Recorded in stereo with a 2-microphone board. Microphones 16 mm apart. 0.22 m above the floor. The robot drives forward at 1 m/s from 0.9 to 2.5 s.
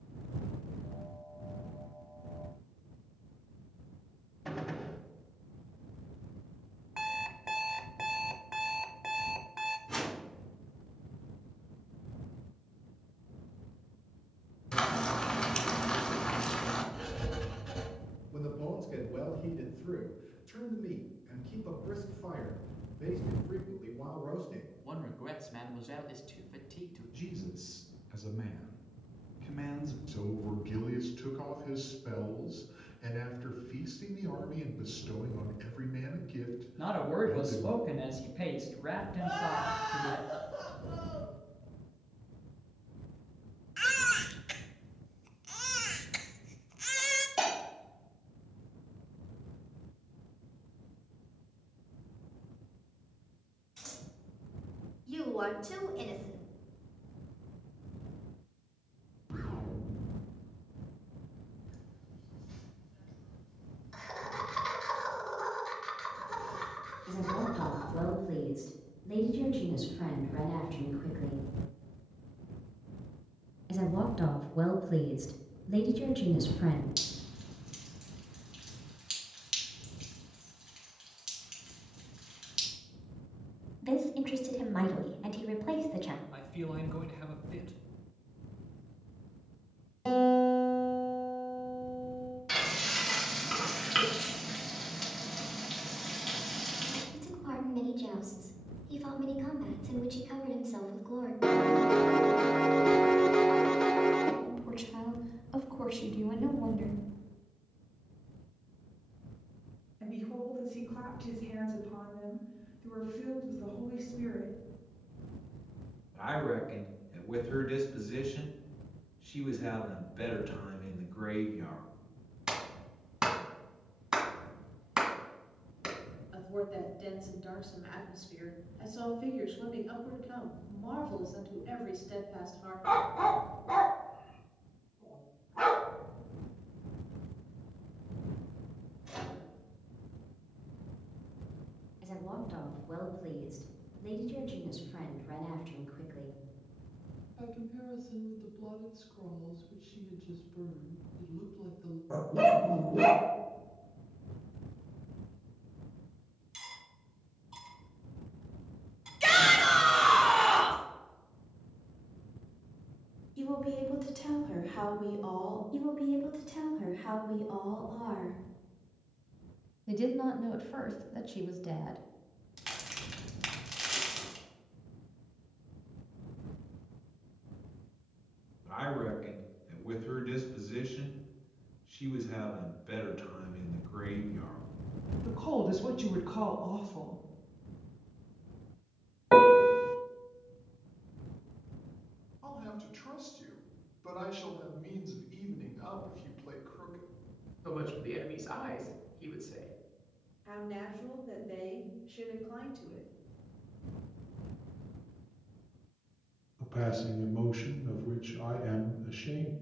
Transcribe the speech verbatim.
When the bones get well heated through, turn the meat and keep a brisk fire, basting frequently while roasting. One regrets Mademoiselle is too fatigued to... Jesus, as a man, commands... So Vergilius took off his spells, and after feasting the army and bestowing on every man a gift... Not a word was spoken as he paced, wrapped in thought to the... You are too innocent. Zephyrkov well pleased. Lady Georgina's friend ran after me quickly. As I walked off well pleased, Lady Georgina's friend... This interested him mightily, and he replaced the charm. I feel I am going to have a fit. He took part in many jousts. He fought many combats in which he covered himself with glory. Poor child. Of course you do, and no wonder. And behold, as he clapped his hands upon them, they were filled with the Holy Spirit. I reckon that with her disposition, she was having a better time in the graveyard. Athwart that dense and darksome atmosphere, I saw a figure swimming upward come, marvelous unto every steadfast heart. As I walked off, well pleased, Lady Georgina's friend ran after me quickly. By comparison with the blotted scrawls which she had just burned, it looked like the... You will be able to tell her how we all... You will be able to tell her how we all are. They did not know at first that she was dead. I reckon that with her disposition, she was having a better time in the graveyard. The cold is what you would call awful. I'll have to trust you, but I shall have means of evening up if you play crooked. So much for the enemy's eyes, he would say. How natural that they should incline to it. A passing emotion of which I am ashamed.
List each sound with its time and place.
4.5 s a gunshot: centre (ahead or behind), 0.7 m
7.0 s an alarm clock: 40° right (ahead or behind), 0.5 m
9.9 s a whoosh: 20° left (ahead or behind), 2.0 m
14.7 s frying: 60° left (ahead or behind), 1.1 m
16.9 s writing: 30° right (ahead or behind), 1.0 m
18.3 s a man speaking: 20° right (ahead or behind), 3 m
24.8 s a man speaking: 35° left (ahead or behind), 1.2 m
27.1 s a man speaking: 20° left (ahead or behind), 1.4 m
30.1 s a man speaking: 5° left (ahead or behind), 1.5 m
36.8 s a man speaking: 15° right (ahead or behind), 1.4 m
39.2 s crying: 35° right (ahead or behind), 3 m
43.8 s a baby crying: 5° left (ahead or behind), 0.6 m
47.4 s breaking glass: 25° right (ahead or behind), 3 m
53.8 s scissors: 15° left (ahead or behind), 2.5 m
55.1 s a woman speaking: 15° left (ahead or behind), 2 m
59.3 s an explosion: 10° right (ahead or behind), 1.2 m
61.7 s laughter: 25° left (ahead or behind), 2.5 m
67.1 s a woman speaking: 5° right (ahead or behind), 2.5 m
73.7 s a woman speaking: centre (ahead or behind), 1.0 m
77.0 s dripping: 40° right (ahead or behind), 2 m
83.8 s a woman speaking: 30° right (ahead or behind), 1.1 m
86.3 s a man speaking: 10° right (ahead or behind), 1.0 m
90.0 s a guitar: 40° left (ahead or behind), 1.5 m
92.5 s frying: 5° left (ahead or behind), 2.0 m
97.1 s a woman speaking: 25° right (ahead or behind), 1.9 m
101.4 s a piano: 45° left (ahead or behind), 0.7 m
104.4 s a woman speaking: 30° right (ahead or behind), 1.1 m
110.0 s a woman speaking: 10° right (ahead or behind), 2.5 m
116.1 s a man speaking: centre (ahead or behind), 1.2 m
122.5 s a clap: 55° right (ahead or behind), 2 m
126.3 s a woman speaking: 60° right (ahead or behind), 2.5 m
132.8 s a dog barking: 60° left (ahead or behind), 0.7 m
139.1 s a microwave: 45° right (ahead or behind), 2.5 m
142.0 s a woman speaking: 10° right (ahead or behind), 2 m
147.4 s a woman speaking: centre (ahead or behind), 1.3 m
152.1 s a dog barking: centre (ahead or behind), 1.2 m
156.5 s cutlery clinking: 35° right (ahead or behind), 1.2 m
159.2 s a shout: 10° left (ahead or behind), 1.3 m
163.4 s a woman speaking: 20° left (ahead or behind), 1.7 m
165.7 s a woman speaking: 50° right (ahead or behind), 1.7 m
169.9 s a woman speaking: 15° left (ahead or behind), 1.0 m
172.6 s a crack: 25° right (ahead or behind), 1.2 m
178.7 s a man speaking: 30° right (ahead or behind), 2 m
185.2 s a woman speaking: 20° right (ahead or behind), 1.2 m
189.3 s a piano: 5° right (ahead or behind), 0.6 m
192.4 s a woman speaking: 10° right (ahead or behind), 2.5 m
197.6 s a woman speaking: 25° left (ahead or behind), 2 m
200.4 s a woman speaking: 35° right (ahead or behind), 3 m
206.6 s a man speaking: 5° left (ahead or behind), 2 m